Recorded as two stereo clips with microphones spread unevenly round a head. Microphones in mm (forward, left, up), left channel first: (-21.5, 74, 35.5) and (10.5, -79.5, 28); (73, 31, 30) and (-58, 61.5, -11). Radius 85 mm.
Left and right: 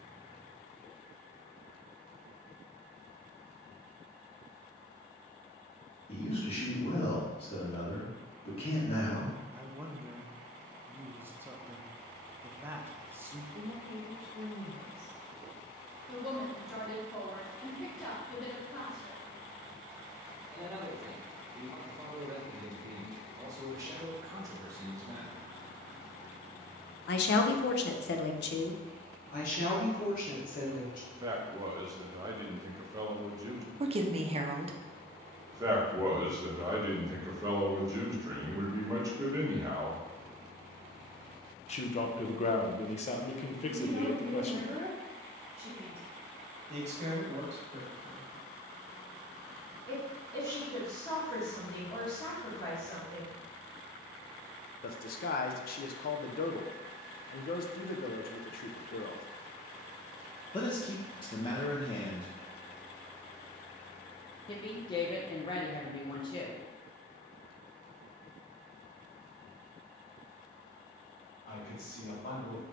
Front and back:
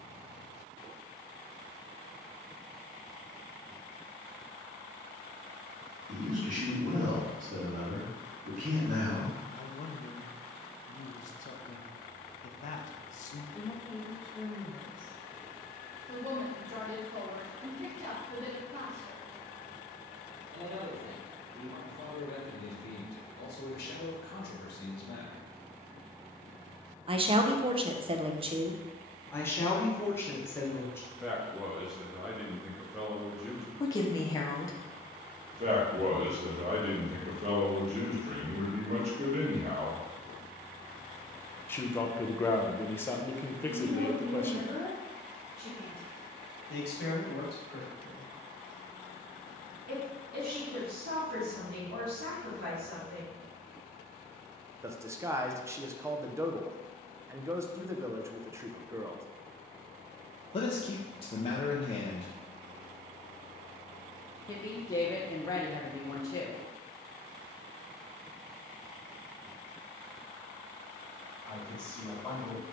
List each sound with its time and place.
6.1 s a man speaking: 155° left, 1.7 m
9.5 s a man speaking: 15° right, 0.5 m
13.5 s a woman speaking: 110° right, 0.9 m
16.1 s a woman speaking: 165° right, 1.4 m
20.5 s a man speaking: 150° right, 1.3 m
21.9 s a man speaking: 10° right, 1.2 m
27.1 s a woman speaking: 120° left, 0.5 m
29.3 s a woman speaking: 65° left, 1.2 m
31.1 s a man speaking: 130° right, 0.7 m
33.8 s a woman speaking: 90° right, 0.5 m
35.5 s a man speaking: 145° right, 1.0 m
41.7 s a man speaking: 75° left, 0.6 m
43.7 s a woman speaking: 135° right, 1.7 m
46.7 s a man speaking: 25° right, 1.0 m
49.9 s a woman speaking: 170° left, 1.5 m
54.8 s a man speaking: 110° left, 0.5 m
60.5 s a man speaking: 45° left, 0.6 m
64.5 s a woman speaking: 60° left, 0.6 m
71.5 s a man speaking: 70° left, 1.6 m